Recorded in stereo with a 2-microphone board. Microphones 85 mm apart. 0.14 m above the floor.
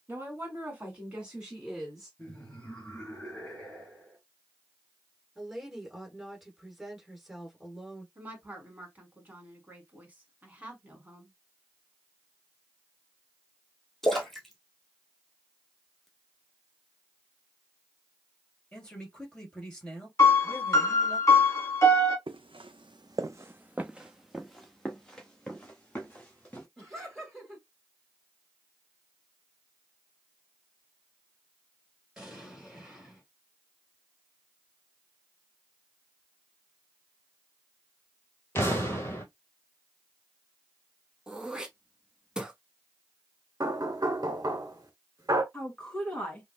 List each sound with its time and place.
0.1 s a woman speaking: 20° right (ahead or behind), 1.8 m; by 2.1 s centre (ahead or behind), 2 m
2.2 s laughter: 10° left (ahead or behind), 2.5 m
5.3 s a woman speaking: 5° right (ahead or behind), 2 m
8.2 s a woman speaking: 20° right (ahead or behind), 1.4 m
14.0 s a splash: centre (ahead or behind), 1.2 m
18.7 s a man speaking: 10° left (ahead or behind), 2 m
20.2 s a piano: 35° left (ahead or behind), 1.2 m
22.3 s footsteps: 80° right, 0.7 m; by 26.7 s 15° left (ahead or behind), 2.5 m
26.8 s laughter: 5° left (ahead or behind), 4 m
32.2 s an explosion: 5° right (ahead or behind), 3 m
38.5 s an explosion: 30° left (ahead or behind), 1.0 m
41.3 s throat clearing: 10° right (ahead or behind), 0.8 m
43.6 s knocking: 40° right (ahead or behind), 1.0 m
45.5 s a woman speaking: 15° left (ahead or behind), 1.4 m